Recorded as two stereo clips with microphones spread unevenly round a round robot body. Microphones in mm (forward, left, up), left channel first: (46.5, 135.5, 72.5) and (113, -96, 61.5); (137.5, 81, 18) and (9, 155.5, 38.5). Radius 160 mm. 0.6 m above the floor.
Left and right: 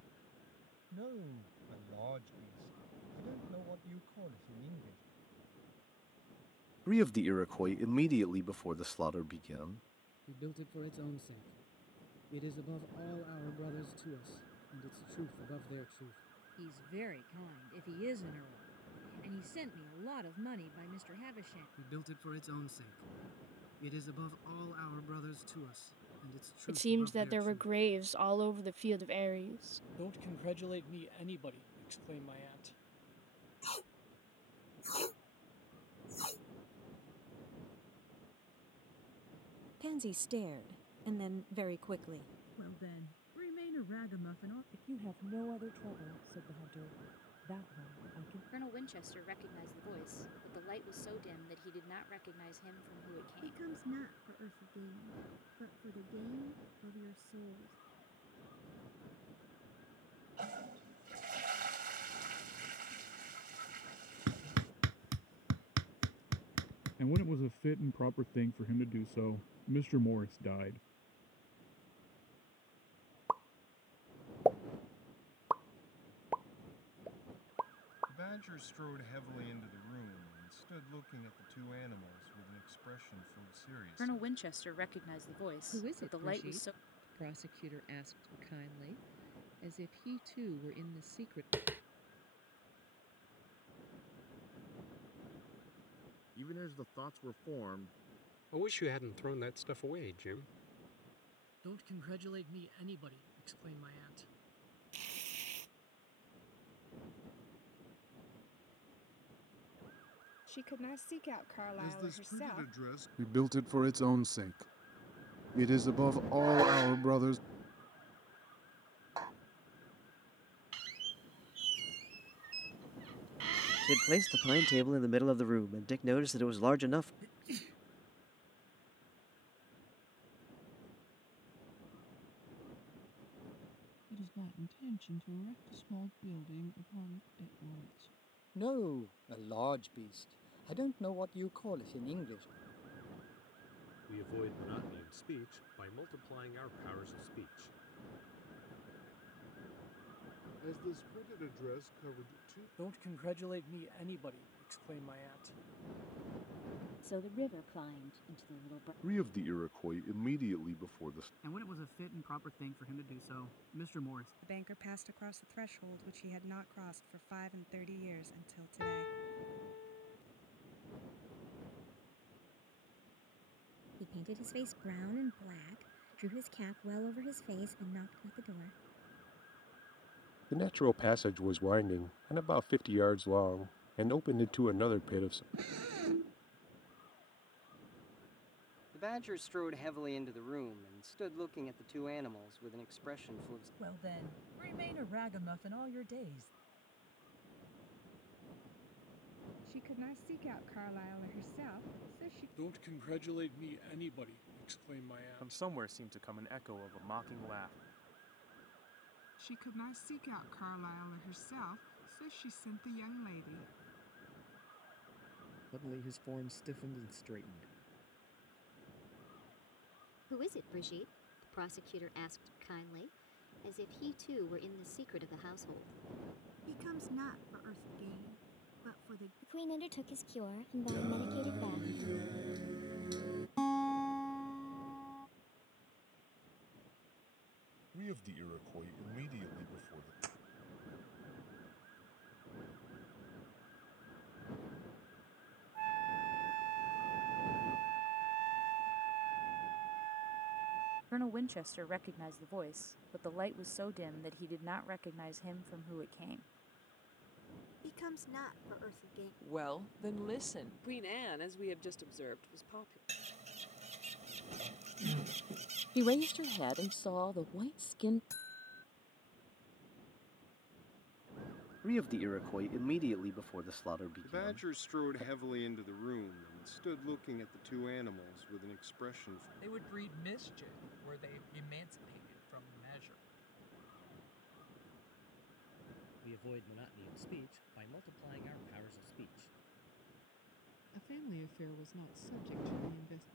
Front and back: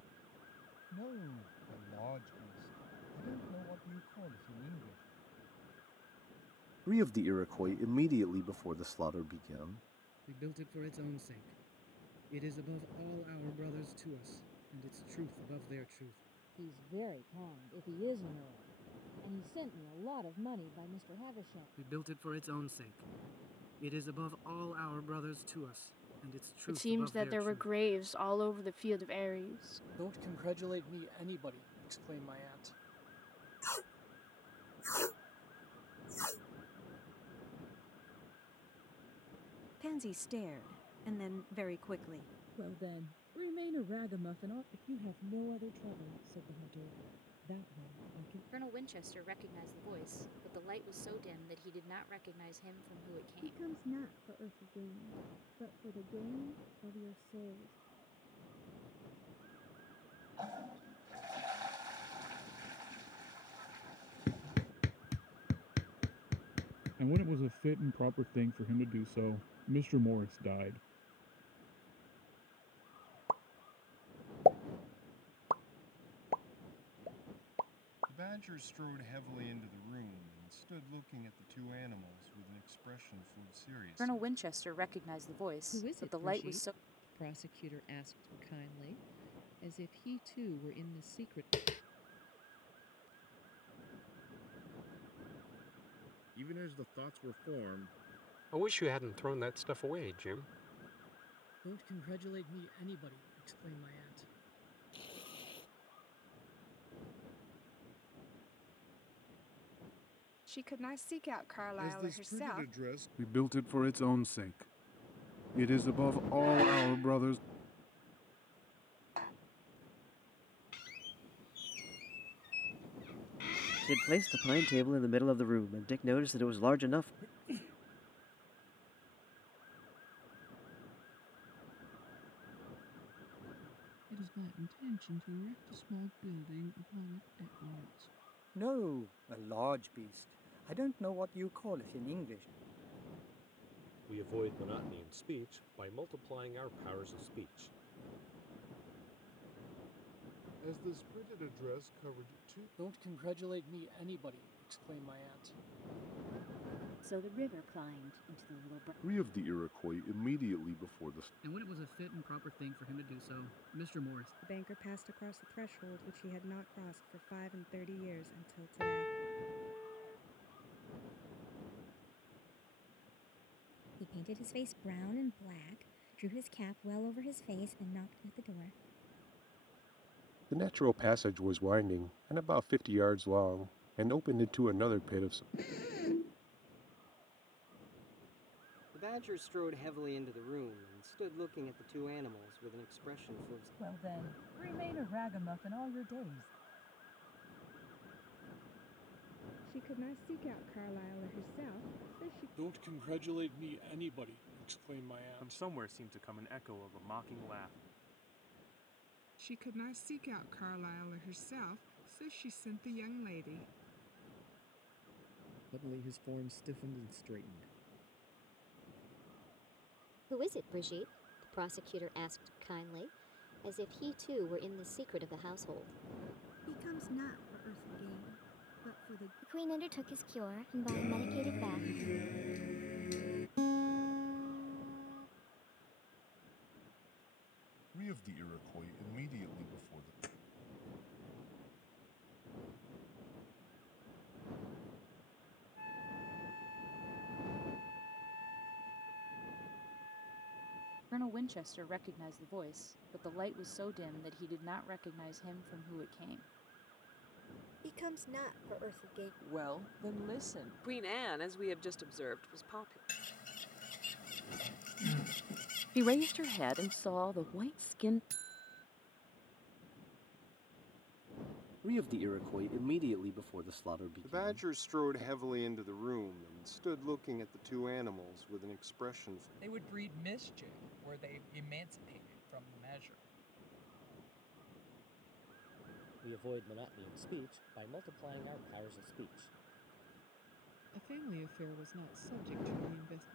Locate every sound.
0.9 s a man speaking: 45° right
6.9 s a man speaking: 160° right
10.3 s a man speaking: straight behind
16.6 s a woman speaking: 135° right
21.8 s a man speaking: 70° left
26.7 s a woman speaking: 115° right
30.0 s a man speaking: 95° left
33.6 s tape being pulled: 40° left
39.8 s a woman speaking: 110° right
42.6 s a woman speaking: 95° left
44.7 s a woman speaking: 155° right
48.5 s a woman speaking: 160° left
53.4 s a woman speaking: 130° right
60.4 s a toilet flushing: 135° right
64.3 s hammering: 95° right
67.0 s a man speaking: 160° left
73.3 s a pop: 160° right
78.1 s a man speaking: 155° left
84.0 s a woman speaking: 75° left
85.7 s a woman speaking: 30° right
91.5 s tapping: 10° left
96.4 s a man speaking: 175° right
98.5 s a man speaking: 65° left
101.6 s a man speaking: 60° right
104.9 s tearing paper: 105° right
110.5 s a woman speaking: 55° left
111.8 s a man speaking: 135° left
113.2 s a man speaking: 45° right
116.4 s dishes clattering: 150° right
120.7 s a squeak: 55° right
123.8 s a man speaking: 15° left
127.2 s a sneeze: 130° right
134.1 s a woman speaking: 175° left
138.6 s a man speaking: 80° left
144.1 s a man speaking: 100° left
150.6 s a man speaking: 155° left
152.8 s a man speaking: 175° left
157.0 s a woman speaking: 165° left
159.0 s a man speaking: 20° left
161.4 s a man speaking: 170° right
164.4 s a woman speaking: 85° right
168.8 s a piano: 65° left
174.0 s a woman speaking: 40° right
180.5 s a man speaking: 145° left
185.5 s a scream: 75° right
188.9 s a man speaking: 165° right
193.8 s a woman speaking: 130° right
199.7 s a woman speaking: 90° right
202.6 s a man speaking: 125° left
205.4 s a man speaking: 135° right
209.4 s a woman speaking: 145° left
215.7 s a man speaking: 165° right
220.3 s a woman speaking: 95° left
226.7 s a woman speaking: 55° right
229.4 s a woman speaking: 60° left
230.9 s singing: straight ahead
233.6 s a guitar: 165° right
237.9 s a man speaking: 15° right
240.2 s tearing paper: 80° right
245.8 s a flute: 90° right
251.1 s a woman speaking: 145° right
257.8 s a woman speaking: 120° left
259.4 s a woman speaking: 160° right
260.8 s a woman speaking: 50° left
263.1 s a bird: 15° right
265.9 s a woman speaking: 40° left
268.3 s a buzzer: 175° right
271.8 s a man speaking: 170° right
274.2 s a man speaking: 80° left
279.6 s a woman speaking: 145° left
286.2 s a man speaking: 95° left
290.9 s a woman speaking: 155° left